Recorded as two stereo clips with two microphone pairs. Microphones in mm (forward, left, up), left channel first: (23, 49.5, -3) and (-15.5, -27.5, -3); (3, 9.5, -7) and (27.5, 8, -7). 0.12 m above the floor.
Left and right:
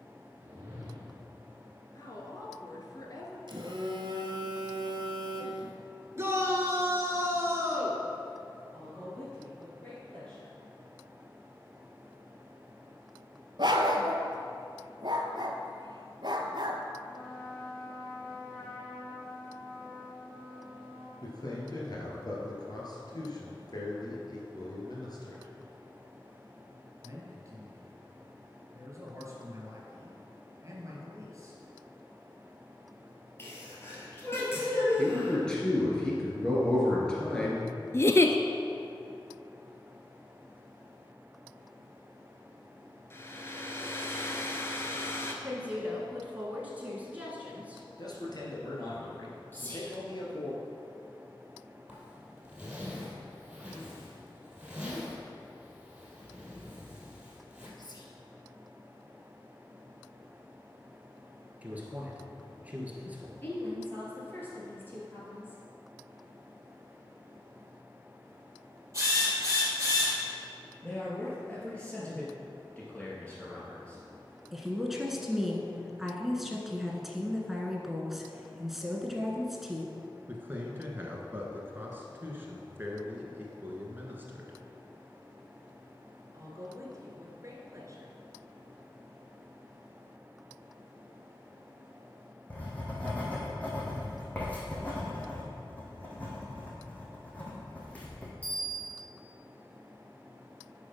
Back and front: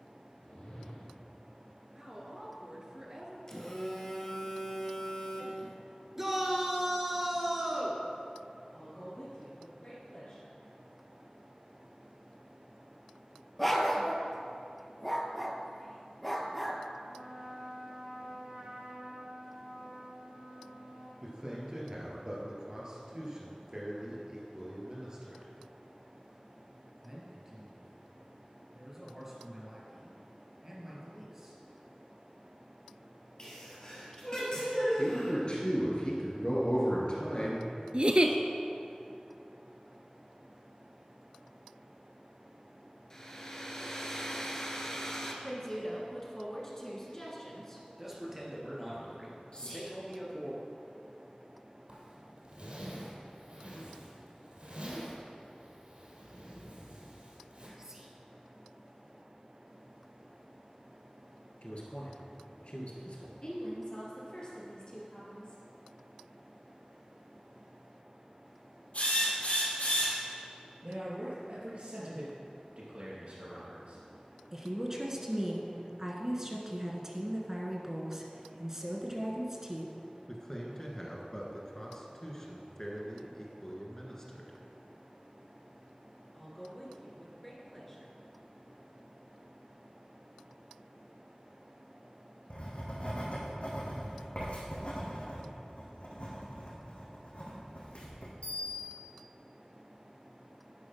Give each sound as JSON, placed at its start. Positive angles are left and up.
{"t": 0.4, "sound": "a whoosh", "azimuth_deg": -175, "distance_m": 2.5}
{"t": 1.9, "sound": "a woman speaking", "azimuth_deg": 50, "distance_m": 1.5}
{"t": 3.5, "sound": "a phone buzzing", "azimuth_deg": -120, "distance_m": 1.1}
{"t": 6.2, "sound": "a shout", "azimuth_deg": -75, "distance_m": 1.7}
{"t": 8.7, "sound": "a woman speaking", "azimuth_deg": 140, "distance_m": 3.0}
{"t": 13.6, "sound": "a dog barking", "azimuth_deg": -100, "distance_m": 0.8}
{"t": 17.1, "sound": "a trumpet", "azimuth_deg": -10, "distance_m": 3.0}
{"t": 21.2, "sound": "a man speaking", "azimuth_deg": 50, "distance_m": 2.0}
{"t": 27.0, "sound": "a man speaking", "azimuth_deg": -70, "distance_m": 2.0}
{"t": 33.4, "sound": "a sneeze", "azimuth_deg": 120, "distance_m": 2.0}
{"t": 35.0, "sound": "a man speaking", "azimuth_deg": 140, "distance_m": 2.5}
{"t": 37.9, "sound": "a giggle", "azimuth_deg": 20, "distance_m": 0.6}
{"t": 43.1, "sound": "a hair dryer", "azimuth_deg": 110, "distance_m": 1.0}
{"t": 45.4, "sound": "a woman speaking", "azimuth_deg": -155, "distance_m": 1.4}
{"t": 48.0, "sound": "a man speaking", "azimuth_deg": 65, "distance_m": 2.0}
{"t": 49.5, "sound": "whispering", "azimuth_deg": 130, "distance_m": 3.0}
{"t": 51.9, "sound": "a zipper", "azimuth_deg": -40, "distance_m": 2.5}
{"t": 57.8, "sound": "whispering", "azimuth_deg": 60, "distance_m": 1.8}
{"t": 61.6, "sound": "a man speaking", "azimuth_deg": 175, "distance_m": 1.8}
{"t": 63.4, "sound": "a woman speaking", "azimuth_deg": 125, "distance_m": 2.5}
{"t": 68.9, "sound": "a drill", "azimuth_deg": -170, "distance_m": 3.0}
{"t": 70.8, "sound": "a man speaking", "azimuth_deg": -5, "distance_m": 3.0}
{"t": 74.5, "sound": "a woman speaking", "azimuth_deg": -30, "distance_m": 1.2}
{"t": 80.3, "sound": "a man speaking", "azimuth_deg": -145, "distance_m": 1.3}
{"t": 86.3, "sound": "a woman speaking", "azimuth_deg": -110, "distance_m": 1.8}
{"t": 92.5, "sound": "writing", "azimuth_deg": 135, "distance_m": 2.0}
{"t": 98.4, "sound": "a bell", "azimuth_deg": 135, "distance_m": 3.0}